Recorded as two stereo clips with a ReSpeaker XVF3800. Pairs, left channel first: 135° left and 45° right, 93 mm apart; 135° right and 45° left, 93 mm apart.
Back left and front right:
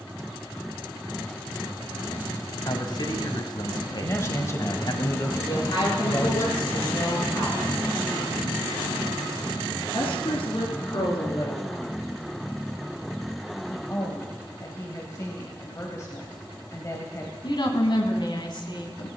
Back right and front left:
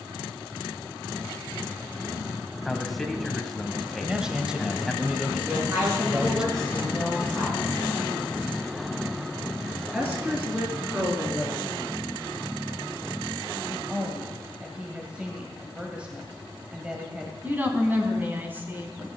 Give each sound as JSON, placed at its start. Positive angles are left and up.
{"t": 2.6, "sound": "a man speaking", "azimuth_deg": 140, "distance_m": 1.5}
{"t": 4.0, "sound": "a man speaking", "azimuth_deg": 120, "distance_m": 1.1}
{"t": 5.5, "sound": "a woman speaking", "azimuth_deg": 105, "distance_m": 5.0}
{"t": 9.9, "sound": "a woman speaking", "azimuth_deg": 115, "distance_m": 4.0}
{"t": 13.7, "sound": "a woman speaking", "azimuth_deg": 115, "distance_m": 1.7}
{"t": 17.4, "sound": "a woman speaking", "azimuth_deg": 115, "distance_m": 1.8}